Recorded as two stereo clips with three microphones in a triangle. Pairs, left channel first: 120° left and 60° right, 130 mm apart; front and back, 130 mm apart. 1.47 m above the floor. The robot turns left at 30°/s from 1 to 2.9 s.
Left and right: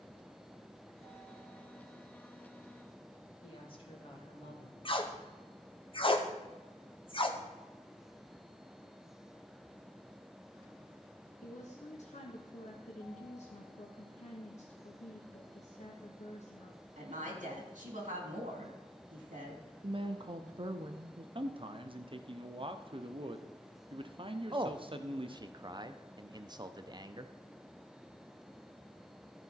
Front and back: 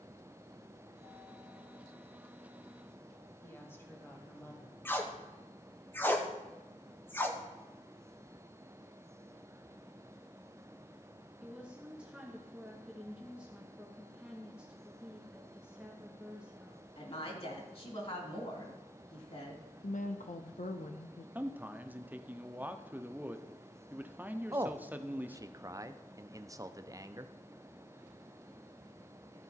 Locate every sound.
3.4 s a woman speaking: 70° left, 1.9 m
4.8 s tape being pulled: 70° left, 0.9 m
11.4 s a woman speaking: 100° left, 1.0 m
17.0 s a woman speaking: 40° right, 2.5 m
19.8 s a woman speaking: 10° right, 0.6 m
21.4 s a man speaking: 105° right, 0.7 m
24.5 s a man speaking: 115° right, 0.5 m